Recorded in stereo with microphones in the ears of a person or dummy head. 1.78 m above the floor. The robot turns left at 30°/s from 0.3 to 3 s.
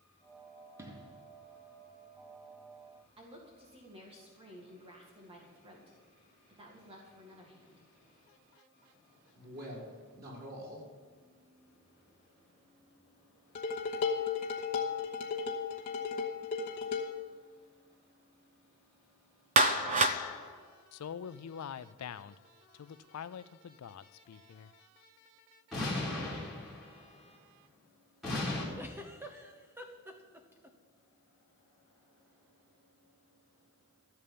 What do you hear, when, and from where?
0.8 s an explosion: 20° right (ahead or behind), 2 m; by 1.2 s 35° right (ahead or behind), 2 m
3.2 s a woman speaking: 30° right (ahead or behind), 2 m
9.3 s a woman speaking: 55° right (ahead or behind), 5.5 m
13.6 s dishes clattering: 30° left (ahead or behind), 1.0 m
19.6 s a clap: 40° right (ahead or behind), 0.7 m
20.9 s a man speaking: 80° left, 0.5 m
25.7 s an explosion: centre (ahead or behind), 4 m
28.8 s a giggle: 10° right (ahead or behind), 1.1 m